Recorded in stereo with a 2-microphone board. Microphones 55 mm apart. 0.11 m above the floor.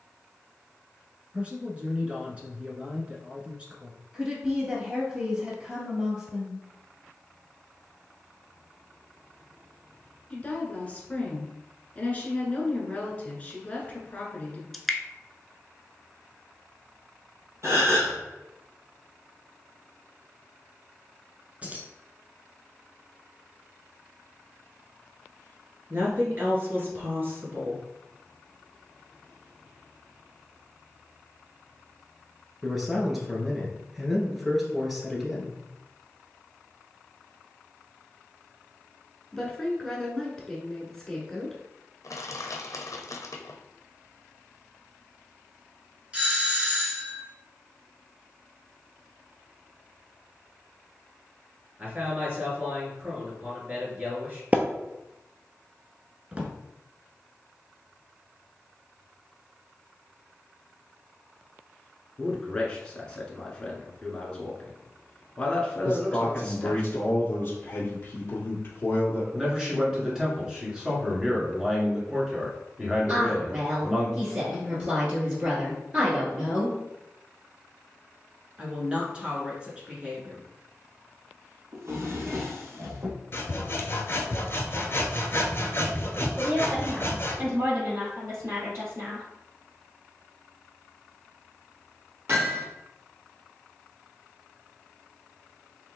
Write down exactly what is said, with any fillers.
Percival journeyed on till he arrived at Arthur's court. Could it be that Heracles had come amongst them? She died last spring, and as she had no near relatives, she left her property to... Nothing else was possible. There was silence for a minute, and then the first voice said again, "But Frigg rather liked being made the scapegoat." I found myself lying prone upon a bed of yellowish... Good gracious, I said to my friend with whom I was walking. Why, that fellow looks like a embraced all those petty people who toiled at... Whenever she went to the temple, she saw her mirror lying in the courtyard, behind the railing. Ah, well, among... he said in reply to his brother, I don't know. I will not tolerate such behavior. We have said enough, and more than enough on this matter just now.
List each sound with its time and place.
1.3 s a man speaking: 25° right (ahead or behind), 1.1 m
4.1 s a woman speaking: 20° right (ahead or behind), 2.0 m
10.3 s a woman speaking: 25° left (ahead or behind), 1.3 m
14.7 s dripping: 5° left (ahead or behind), 0.6 m
17.6 s a gasp: 65° right (ahead or behind), 2.0 m
21.6 s keys jangling: 30° right (ahead or behind), 0.9 m
25.9 s a woman speaking: 40° right (ahead or behind), 1.9 m
32.6 s a man speaking: centre (ahead or behind), 1.4 m
39.3 s a woman speaking: 5° left (ahead or behind), 1.2 m
42.0 s crushing: 75° left (ahead or behind), 0.9 m
46.1 s a doorbell: 20° right (ahead or behind), 1.7 m
51.8 s a man speaking: 35° right (ahead or behind), 2.0 m
54.5 s a splash: 30° right (ahead or behind), 0.7 m
56.3 s a drawer: 25° right (ahead or behind), 1.0 m
62.2 s a man speaking: 15° left (ahead or behind), 1.4 m
65.8 s a man speaking: 35° left (ahead or behind), 1.9 m
69.3 s a man speaking: 15° right (ahead or behind), 1.8 m
73.1 s a woman speaking: 30° right (ahead or behind), 2 m
78.6 s a woman speaking: 20° right (ahead or behind), 1.4 m
81.7 s a drawer: 55° right (ahead or behind), 1.7 m
83.3 s sawing: 45° left (ahead or behind), 1.1 m
86.4 s a woman speaking: 50° right (ahead or behind), 2.5 m
92.3 s hammering: 50° right (ahead or behind), 2.5 m